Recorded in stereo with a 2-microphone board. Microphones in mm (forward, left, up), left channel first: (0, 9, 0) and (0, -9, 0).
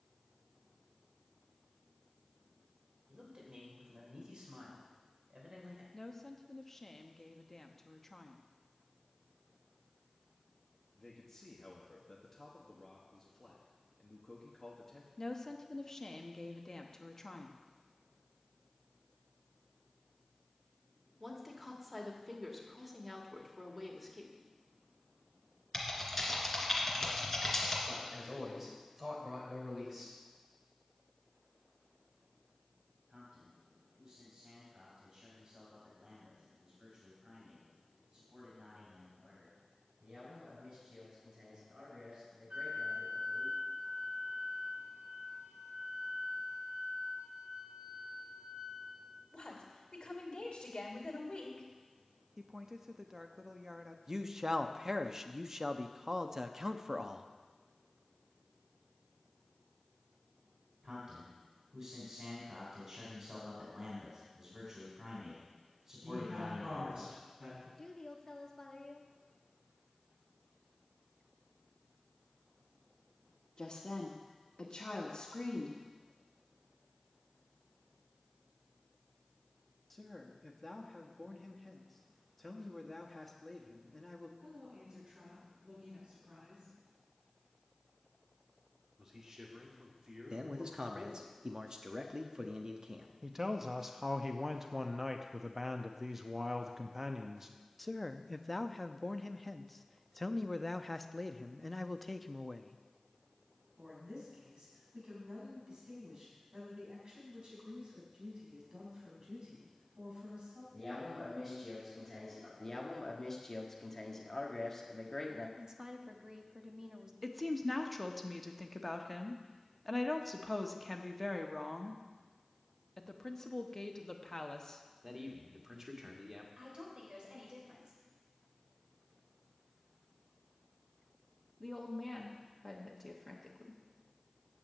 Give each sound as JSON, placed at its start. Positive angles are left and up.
{"t": 3.1, "sound": "a man speaking", "side_deg": -75, "distance_m": 3.0}
{"t": 5.9, "sound": "a woman speaking", "side_deg": 20, "distance_m": 0.9}
{"t": 10.9, "sound": "a man speaking", "side_deg": 20, "distance_m": 1.3}
{"t": 15.2, "sound": "a woman speaking", "side_deg": 30, "distance_m": 1.0}
{"t": 21.2, "sound": "a woman speaking", "side_deg": -15, "distance_m": 1.7}
{"t": 25.7, "sound": "typing on a keyboard", "side_deg": 15, "distance_m": 2.5}
{"t": 27.9, "sound": "a man speaking", "side_deg": -15, "distance_m": 3.5}
{"t": 33.1, "sound": "a man speaking", "side_deg": -45, "distance_m": 3.5}
{"t": 40.0, "sound": "a man speaking", "side_deg": -55, "distance_m": 6.5}
{"t": 42.5, "sound": "a flute", "side_deg": -75, "distance_m": 3.0}
{"t": 49.3, "sound": "a woman speaking", "side_deg": 70, "distance_m": 2.5}
{"t": 52.4, "sound": "a woman speaking", "side_deg": -25, "distance_m": 0.6}
{"t": 54.1, "sound": "a man speaking", "side_deg": -30, "distance_m": 0.6}
{"t": 60.8, "sound": "a man speaking", "side_deg": -40, "distance_m": 3.0}
{"t": 66.0, "sound": "a man speaking", "side_deg": -60, "distance_m": 6.0}
{"t": 67.8, "sound": "a woman speaking", "side_deg": 40, "distance_m": 1.3}
{"t": 73.6, "sound": "a woman speaking", "side_deg": 50, "distance_m": 1.3}
{"t": 79.9, "sound": "a man speaking", "side_deg": 5, "distance_m": 1.3}
{"t": 84.4, "sound": "a woman speaking", "side_deg": -80, "distance_m": 6.0}
{"t": 89.0, "sound": "a man speaking", "side_deg": -35, "distance_m": 2.0}
{"t": 90.3, "sound": "a man speaking", "side_deg": -50, "distance_m": 0.8}
{"t": 93.2, "sound": "a man speaking", "side_deg": -20, "distance_m": 0.6}
{"t": 97.8, "sound": "a man speaking", "side_deg": 5, "distance_m": 0.5}
{"t": 103.8, "sound": "a woman speaking", "side_deg": -55, "distance_m": 4.5}
{"t": 110.7, "sound": "a man speaking", "side_deg": 0, "distance_m": 4.0}
{"t": 112.6, "sound": "a man speaking", "side_deg": 25, "distance_m": 1.5}
{"t": 115.6, "sound": "a woman speaking", "side_deg": -45, "distance_m": 1.0}
{"t": 117.2, "sound": "a woman speaking", "side_deg": -5, "distance_m": 1.0}
{"t": 123.0, "sound": "a woman speaking", "side_deg": 30, "distance_m": 0.9}
{"t": 125.0, "sound": "a man speaking", "side_deg": -35, "distance_m": 1.7}
{"t": 126.6, "sound": "a woman speaking", "side_deg": -60, "distance_m": 3.5}
{"t": 131.6, "sound": "a woman speaking", "side_deg": -5, "distance_m": 1.1}